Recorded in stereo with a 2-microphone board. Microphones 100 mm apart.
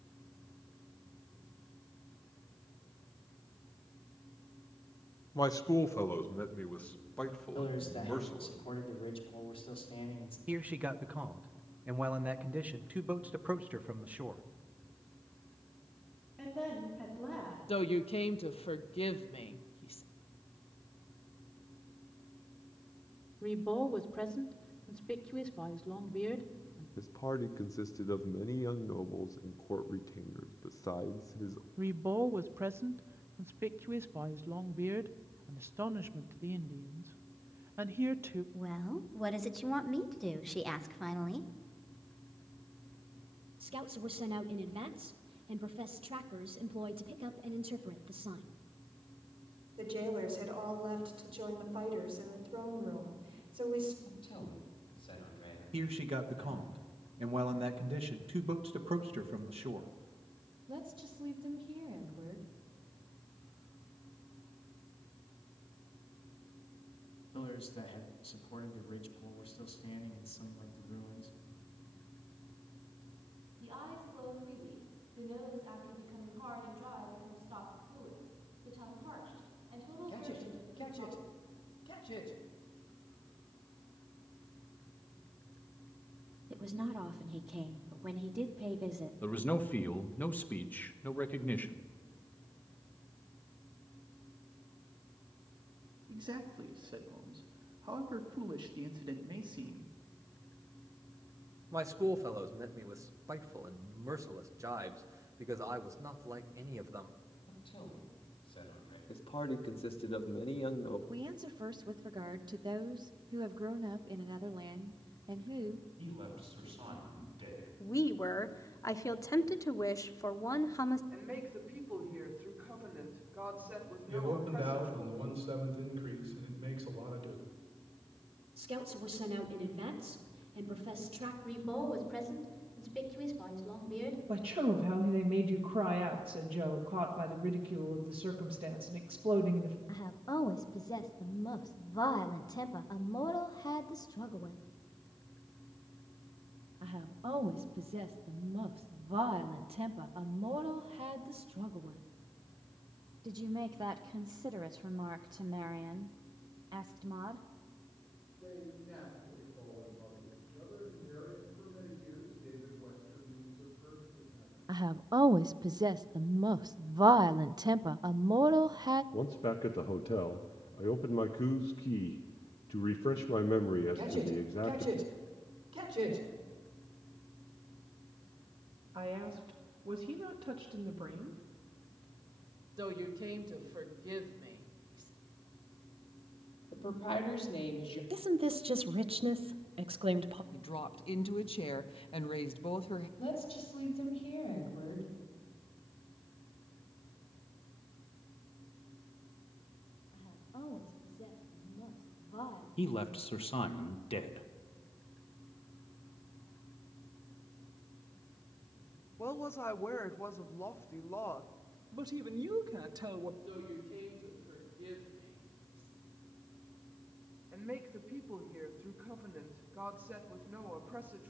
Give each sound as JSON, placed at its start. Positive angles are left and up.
{"t": 5.3, "sound": "a man speaking", "side_deg": 40, "distance_m": 1.1}
{"t": 7.5, "sound": "a man speaking", "side_deg": 70, "distance_m": 4.0}
{"t": 10.5, "sound": "a man speaking", "side_deg": -15, "distance_m": 1.0}
{"t": 16.4, "sound": "a woman speaking", "side_deg": 0, "distance_m": 3.5}
{"t": 17.7, "sound": "a woman speaking", "side_deg": 80, "distance_m": 0.8}
{"t": 23.4, "sound": "a woman speaking", "side_deg": 5, "distance_m": 1.0}
{"t": 27.0, "sound": "a man speaking", "side_deg": 35, "distance_m": 0.7}
{"t": 31.8, "sound": "a woman speaking", "side_deg": -25, "distance_m": 0.6}
{"t": 38.5, "sound": "a woman speaking", "side_deg": 0, "distance_m": 1.1}
{"t": 43.6, "sound": "a woman speaking", "side_deg": -65, "distance_m": 1.4}
{"t": 49.8, "sound": "a woman speaking", "side_deg": -65, "distance_m": 4.5}
{"t": 54.0, "sound": "a man speaking", "side_deg": 55, "distance_m": 6.0}
{"t": 55.7, "sound": "a man speaking", "side_deg": -80, "distance_m": 1.4}
{"t": 60.7, "sound": "a woman speaking", "side_deg": -55, "distance_m": 2.5}
{"t": 67.3, "sound": "a man speaking", "side_deg": 75, "distance_m": 2.5}
{"t": 73.6, "sound": "a woman speaking", "side_deg": -65, "distance_m": 9.5}
{"t": 80.1, "sound": "a man speaking", "side_deg": 60, "distance_m": 2.5}
{"t": 86.5, "sound": "a woman speaking", "side_deg": -30, "distance_m": 1.1}
{"t": 89.2, "sound": "a man speaking", "side_deg": 15, "distance_m": 1.3}
{"t": 96.1, "sound": "a man speaking", "side_deg": -50, "distance_m": 1.4}
{"t": 101.7, "sound": "a man speaking", "side_deg": -30, "distance_m": 1.2}
{"t": 107.5, "sound": "a man speaking", "side_deg": 60, "distance_m": 5.0}
{"t": 109.1, "sound": "a man speaking", "side_deg": 75, "distance_m": 1.6}
{"t": 111.1, "sound": "a woman speaking", "side_deg": -50, "distance_m": 1.2}
{"t": 116.0, "sound": "a man speaking", "side_deg": -80, "distance_m": 7.0}
{"t": 117.8, "sound": "a woman speaking", "side_deg": 35, "distance_m": 0.9}
{"t": 121.1, "sound": "a woman speaking", "side_deg": -20, "distance_m": 3.5}
{"t": 124.1, "sound": "a man speaking", "side_deg": -90, "distance_m": 4.5}
{"t": 128.6, "sound": "a woman speaking", "side_deg": -80, "distance_m": 3.0}
{"t": 131.4, "sound": "a woman speaking", "side_deg": 0, "distance_m": 3.5}
{"t": 134.3, "sound": "a woman speaking", "side_deg": -75, "distance_m": 1.6}
{"t": 139.9, "sound": "a woman speaking", "side_deg": 40, "distance_m": 1.1}
{"t": 146.8, "sound": "a woman speaking", "side_deg": -75, "distance_m": 1.5}
{"t": 153.2, "sound": "a woman speaking", "side_deg": -45, "distance_m": 0.6}
{"t": 158.4, "sound": "a man speaking", "side_deg": -5, "distance_m": 6.5}
{"t": 164.7, "sound": "a woman speaking", "side_deg": -45, "distance_m": 0.5}
{"t": 169.1, "sound": "a man speaking", "side_deg": 75, "distance_m": 0.9}
{"t": 173.9, "sound": "a man speaking", "side_deg": -75, "distance_m": 4.5}
{"t": 178.9, "sound": "a woman speaking", "side_deg": -60, "distance_m": 1.4}
{"t": 182.8, "sound": "a woman speaking", "side_deg": -45, "distance_m": 1.9}
{"t": 186.7, "sound": "a woman speaking", "side_deg": 70, "distance_m": 3.5}
{"t": 188.1, "sound": "a woman speaking", "side_deg": -70, "distance_m": 1.0}
{"t": 190.5, "sound": "a woman speaking", "side_deg": 70, "distance_m": 0.9}
{"t": 193.2, "sound": "a woman speaking", "side_deg": 80, "distance_m": 4.0}
{"t": 200.1, "sound": "a woman speaking", "side_deg": 70, "distance_m": 2.0}
{"t": 202.8, "sound": "a man speaking", "side_deg": 75, "distance_m": 1.2}
{"t": 209.2, "sound": "a woman speaking", "side_deg": 25, "distance_m": 0.8}
{"t": 211.9, "sound": "a man speaking", "side_deg": -40, "distance_m": 1.1}
{"t": 213.4, "sound": "a woman speaking", "side_deg": -75, "distance_m": 4.0}
{"t": 217.5, "sound": "a woman speaking", "side_deg": -20, "distance_m": 1.4}